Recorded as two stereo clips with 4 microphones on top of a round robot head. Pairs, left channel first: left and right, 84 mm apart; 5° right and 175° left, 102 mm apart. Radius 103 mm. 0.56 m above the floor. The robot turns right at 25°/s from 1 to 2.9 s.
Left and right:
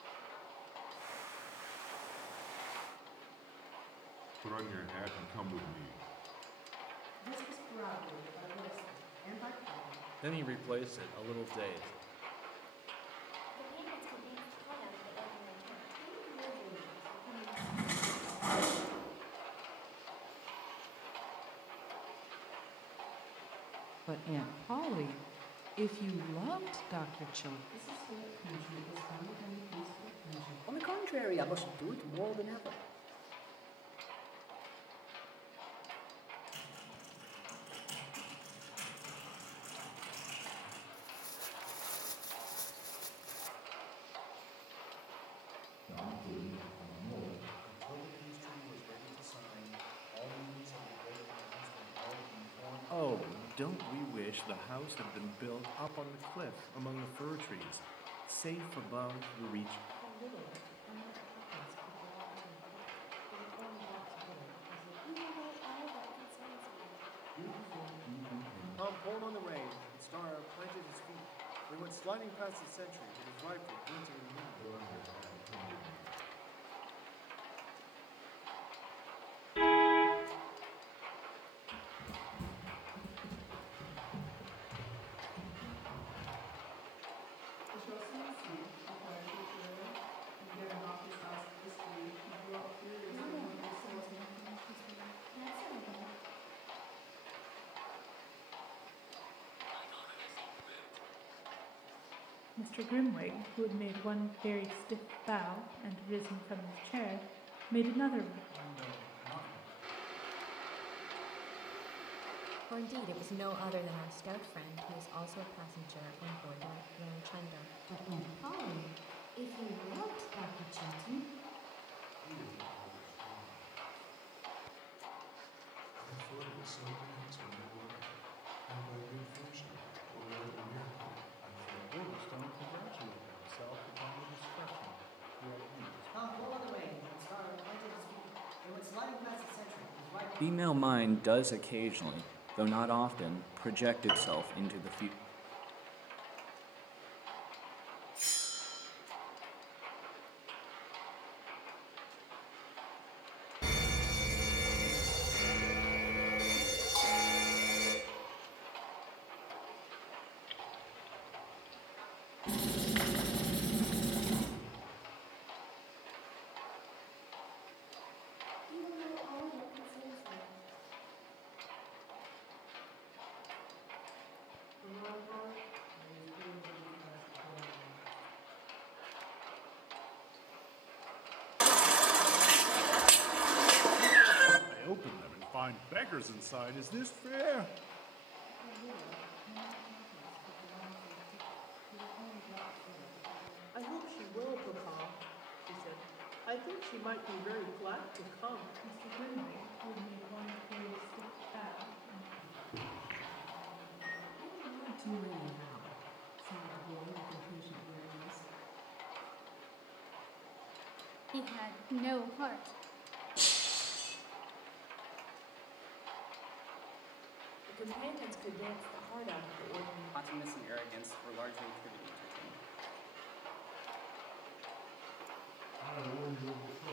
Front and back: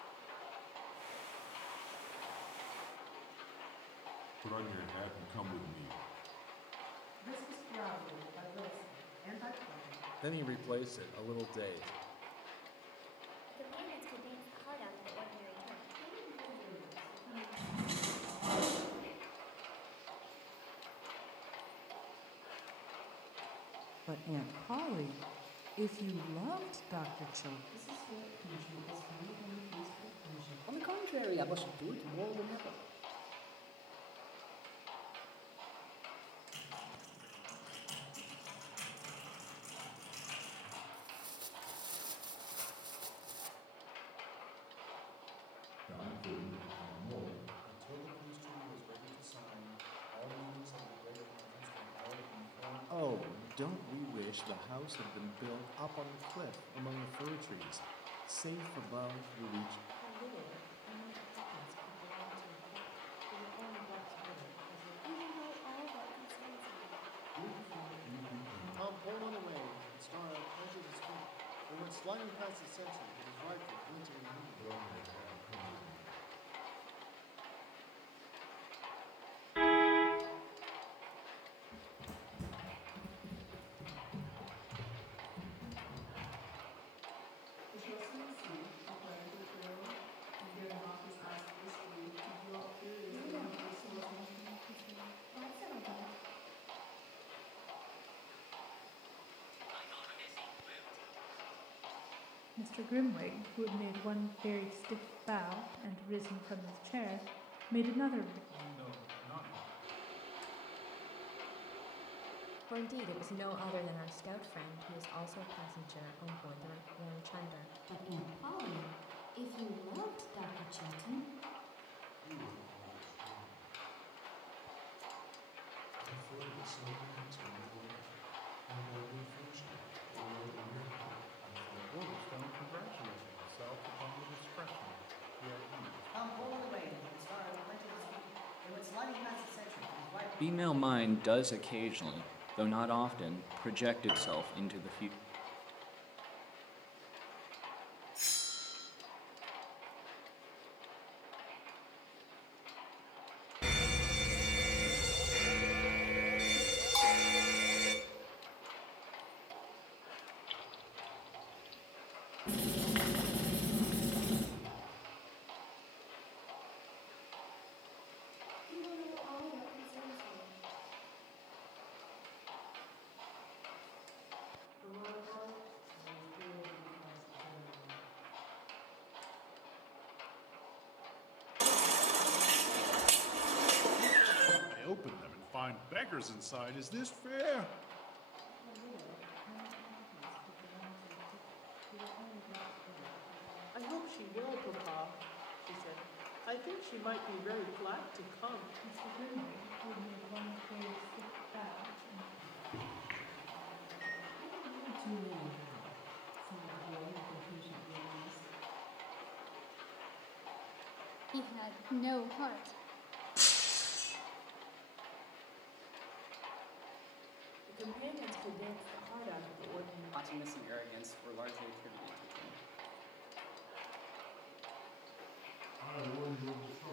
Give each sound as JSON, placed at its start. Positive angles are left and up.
{"t": 4.4, "sound": "a man speaking", "azimuth_deg": -15, "distance_m": 1.0}
{"t": 7.2, "sound": "a woman speaking", "azimuth_deg": 100, "distance_m": 5.5}
{"t": 10.2, "sound": "a man speaking", "azimuth_deg": -20, "distance_m": 0.9}
{"t": 13.5, "sound": "a woman speaking", "azimuth_deg": 65, "distance_m": 2.5}
{"t": 16.0, "sound": "a woman speaking", "azimuth_deg": 70, "distance_m": 8.0}
{"t": 17.6, "sound": "a splash", "azimuth_deg": 155, "distance_m": 2.5}
{"t": 24.1, "sound": "a woman speaking", "azimuth_deg": 155, "distance_m": 1.0}
{"t": 27.7, "sound": "a woman speaking", "azimuth_deg": 50, "distance_m": 8.5}
{"t": 30.7, "sound": "a man speaking", "azimuth_deg": 145, "distance_m": 1.4}
{"t": 36.5, "sound": "typing on a keyboard", "azimuth_deg": 90, "distance_m": 9.0}
{"t": 40.9, "sound": "tearing paper", "azimuth_deg": 130, "distance_m": 1.1}
{"t": 45.9, "sound": "a man speaking", "azimuth_deg": 85, "distance_m": 3.5}
{"t": 47.6, "sound": "a man speaking", "azimuth_deg": 140, "distance_m": 3.5}
{"t": 52.9, "sound": "a man speaking", "azimuth_deg": 150, "distance_m": 0.9}
{"t": 59.9, "sound": "a woman speaking", "azimuth_deg": 45, "distance_m": 2.0}
{"t": 65.0, "sound": "a woman speaking", "azimuth_deg": 65, "distance_m": 2.0}
{"t": 67.3, "sound": "a man speaking", "azimuth_deg": 65, "distance_m": 8.5}
{"t": 68.8, "sound": "a man speaking", "azimuth_deg": 150, "distance_m": 1.3}
{"t": 74.6, "sound": "a man speaking", "azimuth_deg": 55, "distance_m": 8.0}
{"t": 79.5, "sound": "a car horn", "azimuth_deg": 95, "distance_m": 4.0}
{"t": 81.7, "sound": "running footsteps", "azimuth_deg": 80, "distance_m": 1.5}
{"t": 87.7, "sound": "a woman speaking", "azimuth_deg": 55, "distance_m": 9.0}
{"t": 93.1, "sound": "a woman speaking", "azimuth_deg": 100, "distance_m": 4.0}
{"t": 99.7, "sound": "whispering", "azimuth_deg": 95, "distance_m": 2.5}
{"t": 102.6, "sound": "a woman speaking", "azimuth_deg": 135, "distance_m": 1.1}
{"t": 108.5, "sound": "a man speaking", "azimuth_deg": 115, "distance_m": 3.5}
{"t": 109.8, "sound": "boiling", "azimuth_deg": -170, "distance_m": 1.1}
{"t": 112.7, "sound": "a woman speaking", "azimuth_deg": -50, "distance_m": 0.9}
{"t": 117.9, "sound": "a woman speaking", "azimuth_deg": 25, "distance_m": 2.5}
{"t": 122.2, "sound": "a man speaking", "azimuth_deg": 70, "distance_m": 5.0}
{"t": 126.0, "sound": "a man speaking", "azimuth_deg": 125, "distance_m": 3.0}
{"t": 131.9, "sound": "a man speaking", "azimuth_deg": 100, "distance_m": 2.0}
{"t": 136.1, "sound": "a man speaking", "azimuth_deg": 75, "distance_m": 5.0}
{"t": 140.4, "sound": "a man speaking", "azimuth_deg": -110, "distance_m": 0.6}
{"t": 144.1, "sound": "a piano", "azimuth_deg": 130, "distance_m": 2.5}
{"t": 148.2, "sound": "a bell", "azimuth_deg": 55, "distance_m": 7.5}
{"t": 153.6, "sound": "a fire alarm", "azimuth_deg": 95, "distance_m": 2.5}
{"t": 156.9, "sound": "a bell", "azimuth_deg": 50, "distance_m": 5.5}
{"t": 160.5, "sound": "keys jangling", "azimuth_deg": 15, "distance_m": 0.9}
{"t": 162.5, "sound": "writing", "azimuth_deg": 105, "distance_m": 5.5}
{"t": 168.7, "sound": "a woman speaking", "azimuth_deg": 55, "distance_m": 8.0}
{"t": 174.8, "sound": "a woman speaking", "azimuth_deg": 120, "distance_m": 6.5}
{"t": 181.6, "sound": "a baby crying", "azimuth_deg": -170, "distance_m": 0.8}
{"t": 184.7, "sound": "a man speaking", "azimuth_deg": -100, "distance_m": 0.7}
{"t": 188.5, "sound": "a woman speaking", "azimuth_deg": 75, "distance_m": 8.5}
{"t": 193.7, "sound": "a woman speaking", "azimuth_deg": 50, "distance_m": 2.0}
{"t": 198.8, "sound": "a woman speaking", "azimuth_deg": 105, "distance_m": 3.0}
{"t": 202.4, "sound": "a microwave", "azimuth_deg": 80, "distance_m": 4.5}
{"t": 204.4, "sound": "a woman speaking", "azimuth_deg": 135, "distance_m": 5.5}
{"t": 211.3, "sound": "a woman speaking", "azimuth_deg": -30, "distance_m": 1.0}
{"t": 213.4, "sound": "breaking glass", "azimuth_deg": 60, "distance_m": 1.8}
{"t": 217.7, "sound": "a woman speaking", "azimuth_deg": 130, "distance_m": 2.5}
{"t": 220.1, "sound": "a man speaking", "azimuth_deg": 145, "distance_m": 1.6}
{"t": 225.8, "sound": "a man speaking", "azimuth_deg": 45, "distance_m": 7.0}